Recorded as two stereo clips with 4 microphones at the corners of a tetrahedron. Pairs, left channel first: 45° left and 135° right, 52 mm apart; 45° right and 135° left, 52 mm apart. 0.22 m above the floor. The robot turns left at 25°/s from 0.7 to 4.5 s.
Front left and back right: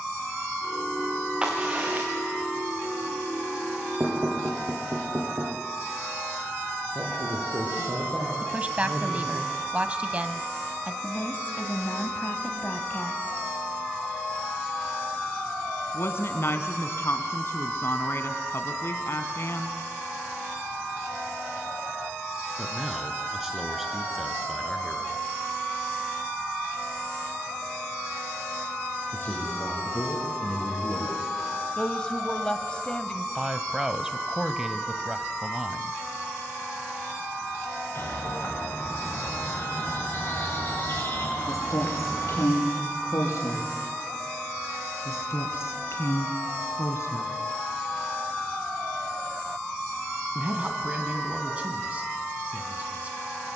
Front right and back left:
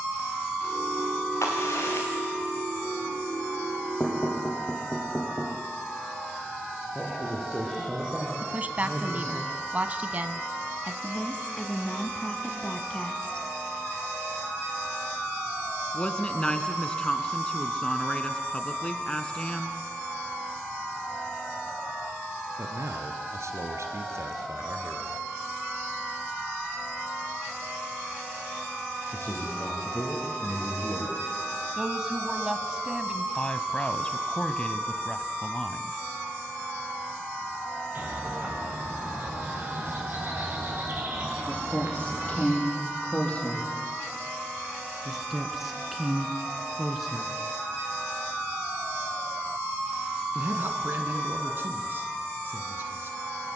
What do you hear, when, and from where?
1.4 s a crack: 65° right, 4.5 m; by 2.1 s 80° right, 4.5 m
4.0 s knocking: 90° right, 4 m; by 5.5 s 100° right, 4 m
7.0 s a woman speaking: 130° right, 7.5 m
8.4 s a woman speaking: 170° left, 1.2 m
11.0 s a woman speaking: 10° left, 1.8 m
15.9 s a woman speaking: 25° left, 1.6 m
22.6 s a man speaking: 140° left, 3 m
29.1 s a man speaking: 10° right, 6.5 m
31.8 s a woman speaking: 85° left, 1.2 m
33.4 s a woman speaking: 70° right, 1.0 m
38.0 s a bird: 85° left, 4 m
41.5 s a woman speaking: 20° left, 6.5 m
45.0 s a woman speaking: 50° left, 2.5 m
50.4 s a man speaking: 170° left, 2.5 m